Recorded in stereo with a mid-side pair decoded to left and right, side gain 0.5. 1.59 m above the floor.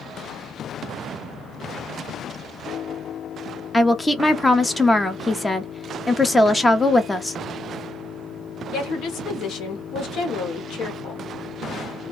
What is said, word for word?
I will keep my promise tomorrow, he said, and Priscilla shall go with us. Yet her disposition was generally cheerful.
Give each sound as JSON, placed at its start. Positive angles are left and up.
{"t": 3.7, "sound": "a woman speaking", "azimuth_deg": 20, "distance_m": 0.6}
{"t": 8.7, "sound": "a woman speaking", "azimuth_deg": 70, "distance_m": 1.2}